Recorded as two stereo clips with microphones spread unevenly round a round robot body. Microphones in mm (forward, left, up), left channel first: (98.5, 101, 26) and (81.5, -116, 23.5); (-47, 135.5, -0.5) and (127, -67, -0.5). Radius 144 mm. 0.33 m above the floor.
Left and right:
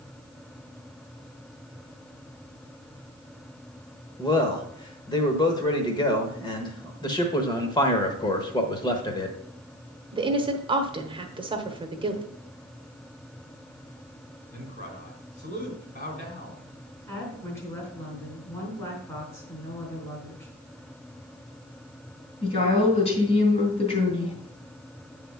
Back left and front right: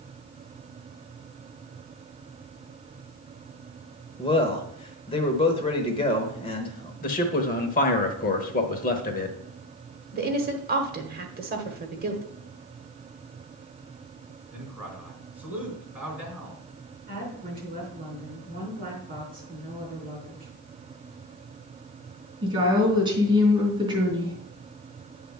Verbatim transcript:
Well, they were both ready to go, and The ship was on fire, of course, what was left of it. The innocent often have to suffer for the guilty. And cry, salute, bow down. Add, when she left London, one black box and no other luggage. Beguile the tedium of the journey.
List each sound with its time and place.
4.2 s a man speaking: 110° left, 1.1 m
7.0 s a man speaking: 140° left, 0.9 m
10.1 s a woman speaking: 50° right, 1.2 m
14.5 s a man speaking: 35° left, 4 m
17.1 s a woman speaking: 10° left, 4 m
22.4 s a woman speaking: 25° left, 3.5 m